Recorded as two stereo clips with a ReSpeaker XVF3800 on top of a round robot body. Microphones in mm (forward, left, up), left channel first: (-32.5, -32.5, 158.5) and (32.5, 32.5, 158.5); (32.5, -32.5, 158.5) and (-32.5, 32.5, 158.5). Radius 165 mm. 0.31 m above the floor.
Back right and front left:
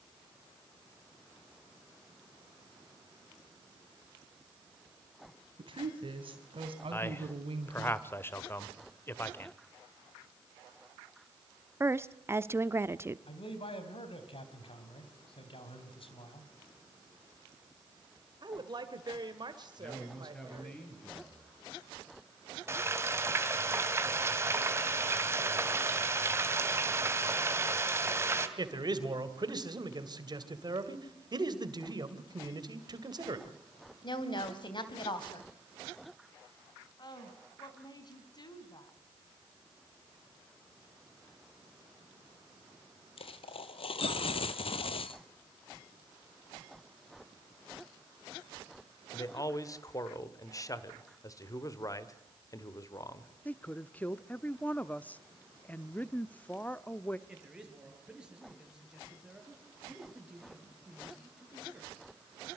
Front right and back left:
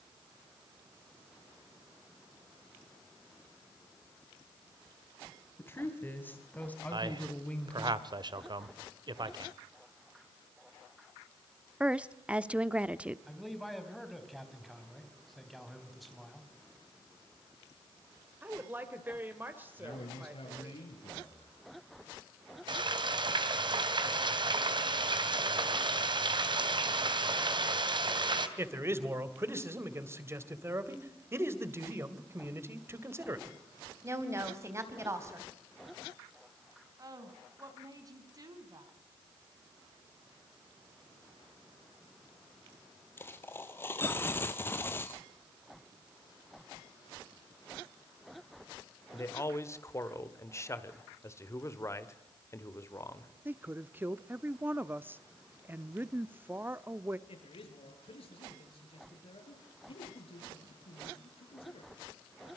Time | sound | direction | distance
5.6 | a woman speaking | 20° left | 3.5 m
6.9 | a man speaking | 160° left | 1.6 m
11.8 | a woman speaking | 70° left | 1.1 m
13.3 | a man speaking | 135° right | 4 m
18.4 | a woman speaking | 70° left | 2.5 m
19.8 | a man speaking | 55° right | 7 m
22.7 | frying | 105° left | 2.5 m
28.6 | a man speaking | 75° left | 2.5 m
34.0 | a woman speaking | 165° right | 3.5 m
37.0 | a woman speaking | 175° right | 4 m
43.2 | a dropped coin | 110° right | 0.6 m
49.1 | a man speaking | 95° right | 2 m
53.5 | a woman speaking | 175° left | 0.9 m
57.3 | a man speaking | 35° right | 6.5 m